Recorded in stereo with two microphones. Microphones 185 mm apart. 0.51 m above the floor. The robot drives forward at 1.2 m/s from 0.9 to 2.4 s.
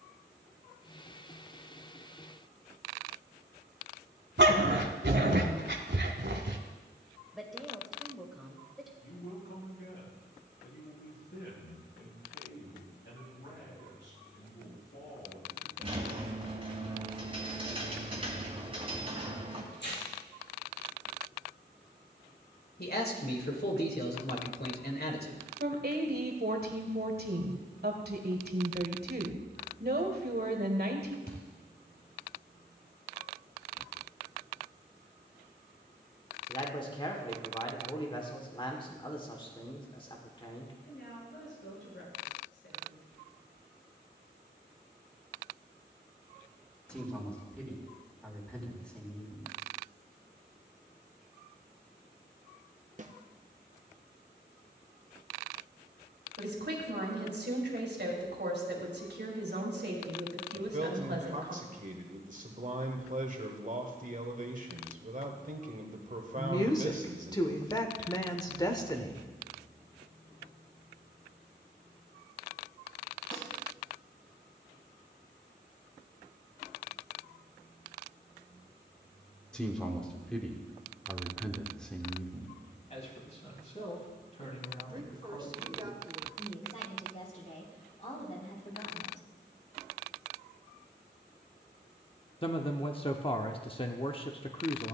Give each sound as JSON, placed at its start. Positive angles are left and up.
{"t": 4.4, "sound": "a dog barking", "side_deg": -80, "distance_m": 1.2}
{"t": 7.3, "sound": "a woman speaking", "side_deg": 0, "distance_m": 2.5}
{"t": 9.0, "sound": "a man speaking", "side_deg": 75, "distance_m": 5.0}
{"t": 15.8, "sound": "a squeak", "side_deg": -30, "distance_m": 2.5}
{"t": 19.7, "sound": "tearing paper", "side_deg": 70, "distance_m": 5.5}
{"t": 22.8, "sound": "a man speaking", "side_deg": 60, "distance_m": 2.0}
{"t": 25.6, "sound": "a woman speaking", "side_deg": -60, "distance_m": 1.7}
{"t": 31.3, "sound": "a thud", "side_deg": 55, "distance_m": 2.5}
{"t": 36.5, "sound": "a man speaking", "side_deg": 25, "distance_m": 1.6}
{"t": 40.8, "sound": "a woman speaking", "side_deg": 80, "distance_m": 6.0}
{"t": 46.9, "sound": "a man speaking", "side_deg": 5, "distance_m": 4.0}
{"t": 53.0, "sound": "a snare drum", "side_deg": -40, "distance_m": 0.8}
{"t": 56.4, "sound": "a woman speaking", "side_deg": -70, "distance_m": 2.5}
{"t": 60.5, "sound": "a man speaking", "side_deg": -45, "distance_m": 1.7}
{"t": 66.4, "sound": "a woman speaking", "side_deg": 20, "distance_m": 1.2}
{"t": 73.3, "sound": "a snare drum", "side_deg": 25, "distance_m": 3.0}
{"t": 79.5, "sound": "a man speaking", "side_deg": 5, "distance_m": 1.4}
{"t": 82.9, "sound": "a man speaking", "side_deg": 35, "distance_m": 4.0}
{"t": 84.9, "sound": "a woman speaking", "side_deg": -25, "distance_m": 1.6}
{"t": 86.4, "sound": "a woman speaking", "side_deg": 40, "distance_m": 3.5}
{"t": 92.4, "sound": "a man speaking", "side_deg": 30, "distance_m": 0.8}